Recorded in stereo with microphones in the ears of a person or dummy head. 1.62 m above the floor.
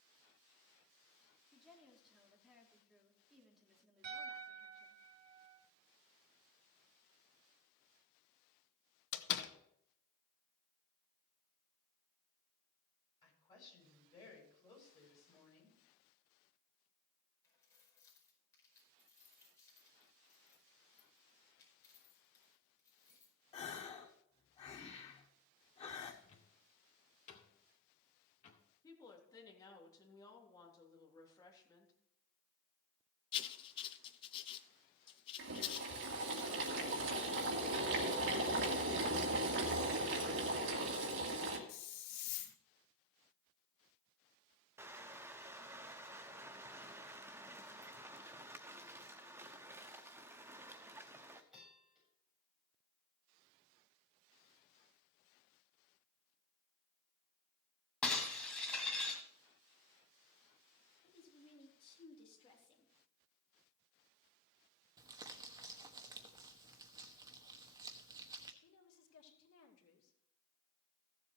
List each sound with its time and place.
1.5 s a woman speaking: centre (ahead or behind), 3 m
4.0 s a piano: 55° right (ahead or behind), 2.5 m
9.1 s a door slam: 65° left (ahead or behind), 1.0 m
13.2 s a woman speaking: 25° left (ahead or behind), 8 m
17.4 s keys jangling: 20° left (ahead or behind), 5 m
23.5 s a gasp: 25° left (ahead or behind), 1.2 m
26.2 s a cupboard door: 45° left (ahead or behind), 2 m
28.8 s a woman speaking: 20° left (ahead or behind), 3.5 m
33.3 s writing: 30° left (ahead or behind), 0.8 m
35.4 s boiling: 70° right (ahead or behind), 2 m
41.7 s a hiss: 55° left (ahead or behind), 0.9 m
44.8 s crushing: 15° right (ahead or behind), 0.8 m
51.5 s a bell: centre (ahead or behind), 7.5 m
58.0 s breaking glass: 5° left (ahead or behind), 2 m
61.0 s a woman speaking: 30° left (ahead or behind), 3 m
65.0 s crumpling: 25° right (ahead or behind), 1.1 m
68.6 s a woman speaking: 90° left, 2.5 m